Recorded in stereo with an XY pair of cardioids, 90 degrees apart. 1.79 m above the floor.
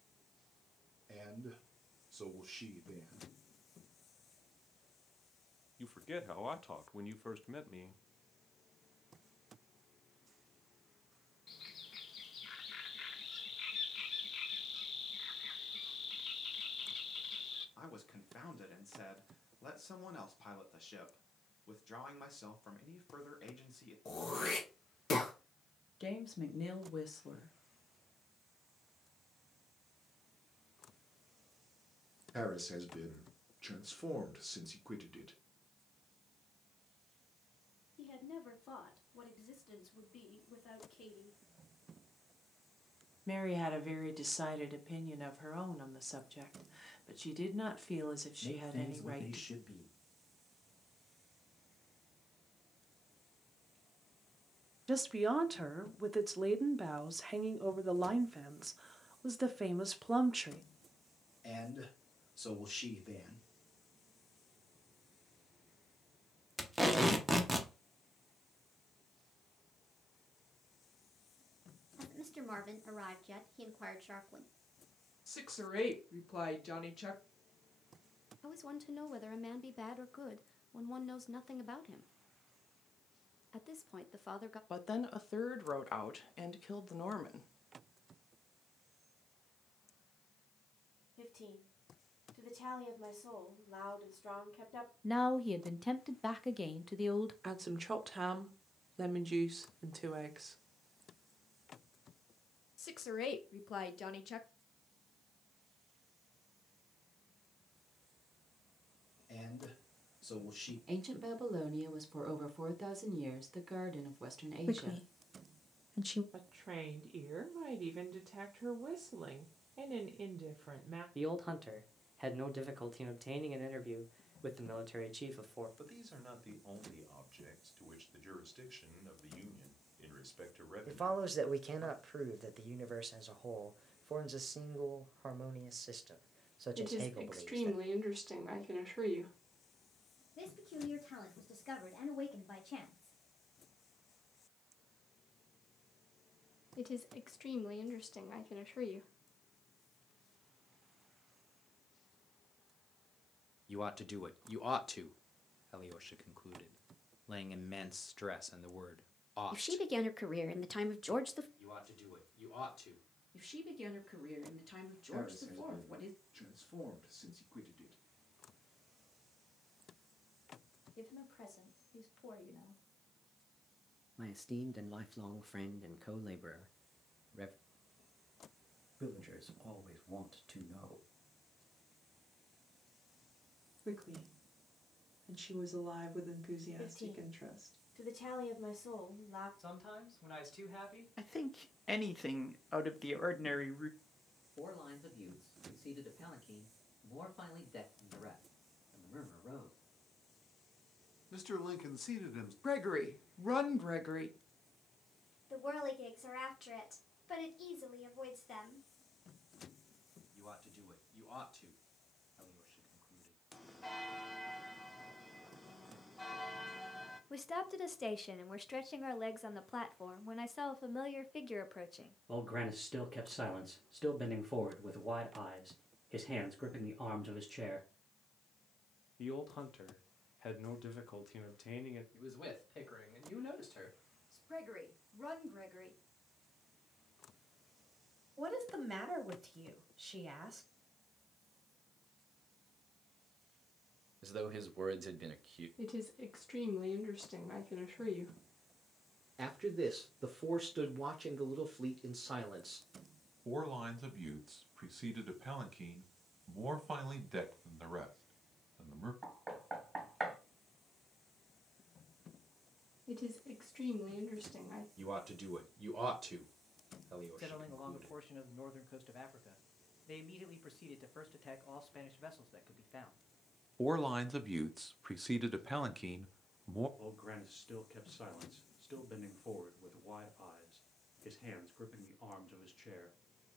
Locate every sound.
1.1 s a man speaking: 35° right, 0.8 m
5.8 s a man speaking: 20° left, 0.7 m
11.5 s a bird: 55° left, 0.7 m
17.8 s a man speaking: 45° left, 1.4 m
24.1 s throat clearing: 60° left, 1.5 m
26.0 s a woman speaking: 45° left, 1.2 m
32.3 s a man speaking: 10° right, 1.2 m
38.0 s a woman speaking: 60° left, 1.7 m
43.3 s a woman speaking: straight ahead, 1.1 m
48.4 s a man speaking: 40° left, 1.6 m
54.9 s a woman speaking: 25° right, 0.7 m
61.4 s a man speaking: 35° left, 2.0 m
66.6 s tape being pulled: 10° right, 0.9 m
72.0 s a woman speaking: 10° right, 1.2 m
75.3 s a woman speaking: 55° left, 1.6 m
78.4 s a woman speaking: 35° left, 0.7 m
84.7 s a woman speaking: 45° left, 0.7 m
91.2 s a woman speaking: 65° left, 1.8 m
95.0 s a woman speaking: 15° left, 0.7 m
97.4 s a woman speaking: 40° right, 0.8 m
102.8 s a woman speaking: 65° left, 0.8 m
109.3 s a man speaking: 55° left, 1.6 m
110.9 s a woman speaking: 30° right, 0.9 m
114.7 s a woman speaking: 10° left, 0.6 m
116.3 s a woman speaking: 50° right, 0.7 m
121.2 s a man speaking: 25° right, 0.9 m
125.8 s a man speaking: 25° right, 1.4 m
130.9 s a man speaking: 50° right, 0.8 m
136.8 s a woman speaking: 15° right, 1.4 m
140.4 s a woman speaking: 60° left, 1.2 m
146.8 s a woman speaking: 45° left, 0.8 m
153.7 s a man speaking: 25° left, 0.7 m
159.5 s a woman speaking: 15° left, 0.7 m
161.6 s a man speaking: 65° left, 1.8 m
163.3 s a woman speaking: 35° left, 1.8 m
165.1 s a man speaking: 20° left, 2.5 m
171.0 s a woman speaking: 60° left, 1.7 m
174.2 s a man speaking: straight ahead, 0.6 m
179.0 s a man speaking: 20° right, 1.8 m
183.8 s a woman speaking: 10° right, 1.5 m
186.8 s a woman speaking: 60° left, 1.5 m
189.6 s a man speaking: 30° left, 2.5 m
191.2 s a man speaking: 15° left, 0.9 m
194.6 s a man speaking: 40° left, 1.8 m
201.3 s a man speaking: 60° left, 0.9 m
202.6 s a woman speaking: 35° left, 0.9 m
205.5 s a woman speaking: 45° left, 2 m
210.3 s a man speaking: 35° left, 2.5 m
213.5 s a bell: 5° left, 0.7 m
217.3 s a woman speaking: 25° left, 0.8 m
222.3 s a man speaking: 5° left, 1.2 m
229.2 s a man speaking: 60° left, 1.1 m
232.1 s a man speaking: 45° left, 2 m
234.5 s a woman speaking: 30° left, 1.8 m
238.4 s a woman speaking: 30° right, 1.7 m
244.2 s a man speaking: 60° right, 0.7 m
245.8 s a woman speaking: 25° left, 1.2 m
249.4 s a man speaking: 40° right, 0.8 m
253.4 s a man speaking: 40° right, 1.2 m
259.2 s knocking: 25° right, 1.8 m
263.1 s a woman speaking: 30° left, 1.8 m
265.0 s a man speaking: 40° right, 1.0 m
267.4 s a man speaking: 40° left, 1.0 m
273.8 s a man speaking: 15° right, 0.7 m
277.0 s a man speaking: 25° left, 1.4 m